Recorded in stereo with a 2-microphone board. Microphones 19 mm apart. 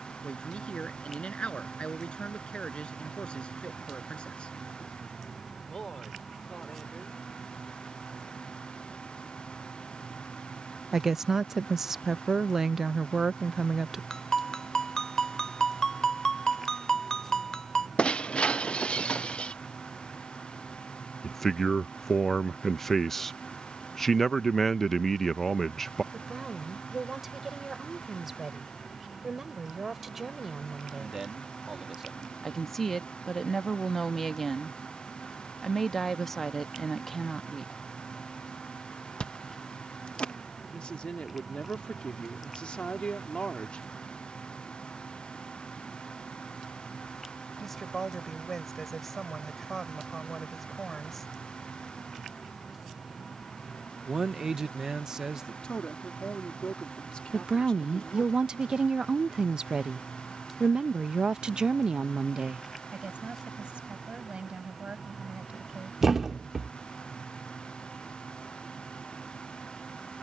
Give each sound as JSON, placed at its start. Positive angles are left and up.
{"t": 0.2, "sound": "a man speaking", "side_deg": 60}
{"t": 5.7, "sound": "a man speaking", "side_deg": 45}
{"t": 10.9, "sound": "a woman speaking", "side_deg": -20}
{"t": 14.1, "sound": "a ringtone", "side_deg": 30}
{"t": 18.0, "sound": "breaking glass", "side_deg": 70}
{"t": 21.2, "sound": "a man speaking", "side_deg": 15}
{"t": 26.1, "sound": "a woman speaking", "side_deg": -15}
{"t": 31.0, "sound": "a man speaking", "side_deg": -25}
{"t": 32.4, "sound": "a woman speaking", "side_deg": 10}
{"t": 39.2, "sound": "chewing", "side_deg": 65}
{"t": 40.7, "sound": "a woman speaking", "side_deg": 70}
{"t": 47.6, "sound": "a woman speaking", "side_deg": 15}
{"t": 54.0, "sound": "a man speaking", "side_deg": -30}
{"t": 55.6, "sound": "a woman speaking", "side_deg": 60}
{"t": 57.3, "sound": "a woman speaking", "side_deg": -50}
{"t": 62.9, "sound": "a woman speaking", "side_deg": -85}
{"t": 66.0, "sound": "a thud", "side_deg": -15}